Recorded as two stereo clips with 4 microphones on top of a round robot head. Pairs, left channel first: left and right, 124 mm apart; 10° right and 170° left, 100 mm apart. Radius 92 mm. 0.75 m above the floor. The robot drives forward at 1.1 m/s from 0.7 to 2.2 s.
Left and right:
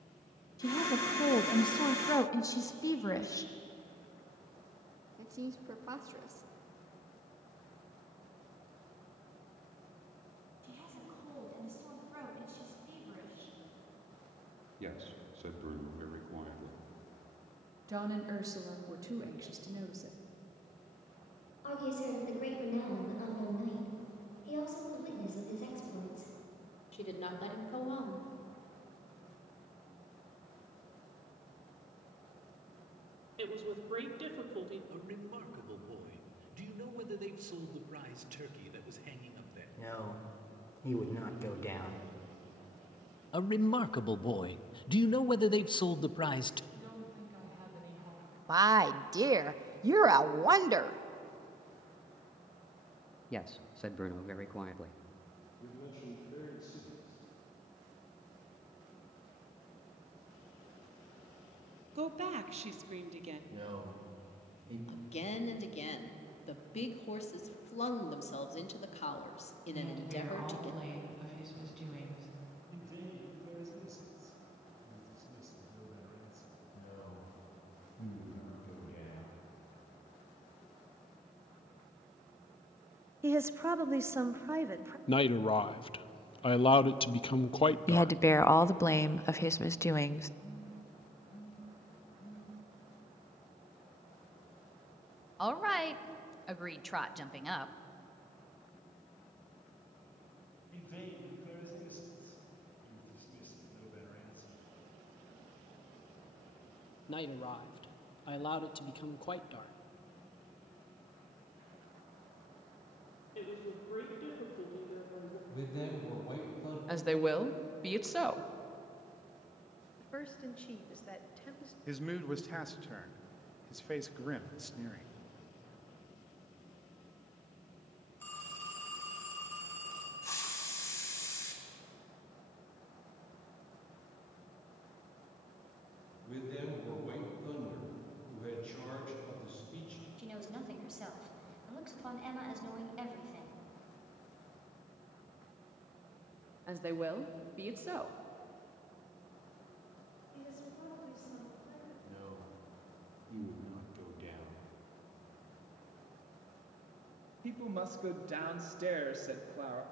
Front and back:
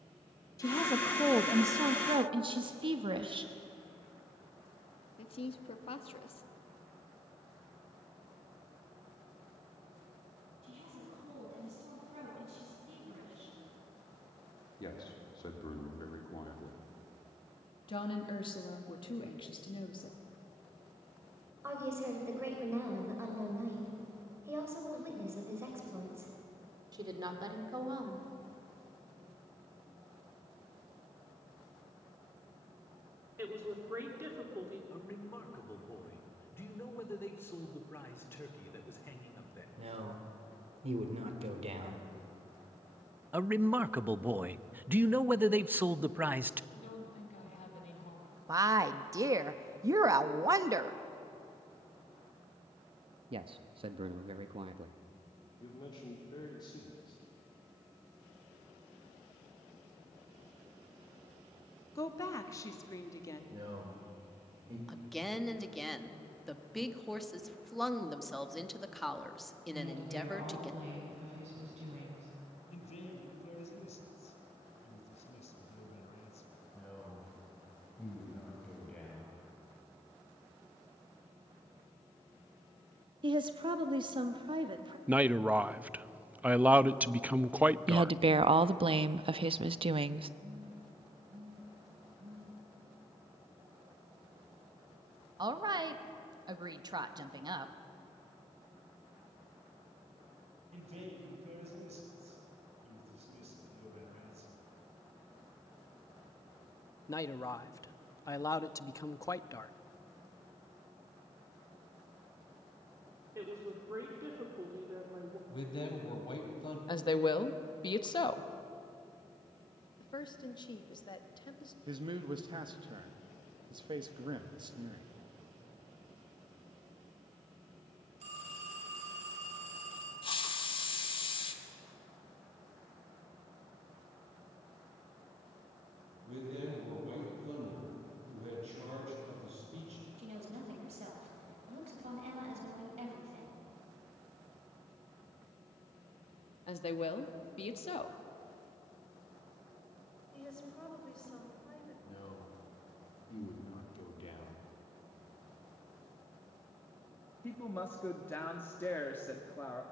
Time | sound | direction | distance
0.6 | a woman speaking | 35° left | 1.1 m
5.2 | a woman speaking | 25° right | 1.3 m
10.6 | a woman speaking | 160° right | 6.5 m
14.8 | a man speaking | 60° right | 2 m
17.9 | a woman speaking | 30° right | 1.8 m
21.6 | a woman speaking | 105° left | 3.5 m
26.9 | a woman speaking | 120° left | 2.5 m
33.4 | a woman speaking | 125° right | 2.5 m
34.9 | a man speaking | 85° right | 1.9 m
39.8 | a man speaking | 160° left | 2.5 m
43.3 | a man speaking | 105° left | 0.7 m
46.7 | a woman speaking | 15° right | 4 m
48.5 | a woman speaking | 145° right | 0.8 m
53.3 | a man speaking | 175° left | 0.8 m
55.6 | a man speaking | 30° left | 2.5 m
62.0 | a woman speaking | 70° right | 1.5 m
63.5 | a man speaking | 135° right | 3.5 m
64.9 | a woman speaking | 75° left | 1.7 m
69.7 | a woman speaking | straight behind | 9.5 m
72.7 | a man speaking | 20° right | 4.5 m
76.7 | a man speaking | 70° left | 3.5 m
83.2 | a woman speaking | 155° right | 1.3 m
85.1 | a man speaking | 100° left | 0.6 m
87.9 | a woman speaking | 155° left | 0.7 m
90.4 | a phone buzzing | 135° left | 5 m
95.4 | a woman speaking | straight behind | 1.2 m
100.7 | a man speaking | 165° left | 6 m
107.1 | a man speaking | 45° left | 0.8 m
113.3 | a woman speaking | 105° left | 2.5 m
115.5 | a man speaking | 25° left | 5 m
116.9 | a woman speaking | straight ahead | 1.3 m
120.0 | a woman speaking | 10° left | 1.6 m
121.9 | a man speaking | straight behind | 1.4 m
128.2 | a phone ringing | 165° left | 6 m
130.2 | a hiss | 20° left | 1.8 m
136.2 | a man speaking | 170° left | 10 m
140.2 | a woman speaking | 175° right | 5 m
146.7 | a woman speaking | 15° right | 1.1 m
150.3 | a woman speaking | 70° left | 4 m
152.1 | a man speaking | 50° right | 2.5 m
157.4 | a woman speaking | 85° right | 1.2 m